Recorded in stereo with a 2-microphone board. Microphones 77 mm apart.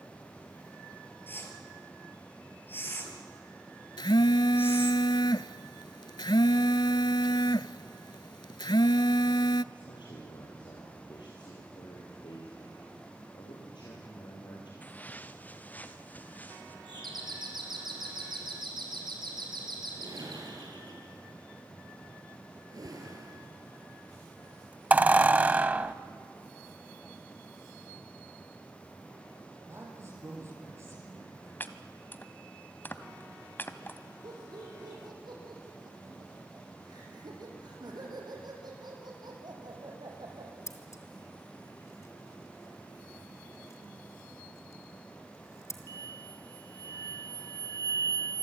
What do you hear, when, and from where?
1.3 s a whoosh: 30° left (ahead or behind), 4 m
4.0 s a phone buzzing: 75° left (ahead or behind), 0.5 m
9.7 s a man speaking: 70° left (ahead or behind), 6 m
14.8 s footsteps: 20° left (ahead or behind), 0.9 m
16.9 s a doorbell: 70° right (ahead or behind), 5.5 m
19.9 s a whoosh: 55° right (ahead or behind), 4 m
22.9 s a squeak: 20° right (ahead or behind), 0.7 m
29.7 s a man speaking: 35° right (ahead or behind), 8.5 m
31.6 s chopping: 25° left (ahead or behind), 1.2 m
34.2 s laughter: 65° right (ahead or behind), 8.5 m
40.7 s scissors: 40° left (ahead or behind), 2 m
45.9 s an explosion: 35° left (ahead or behind), 0.9 m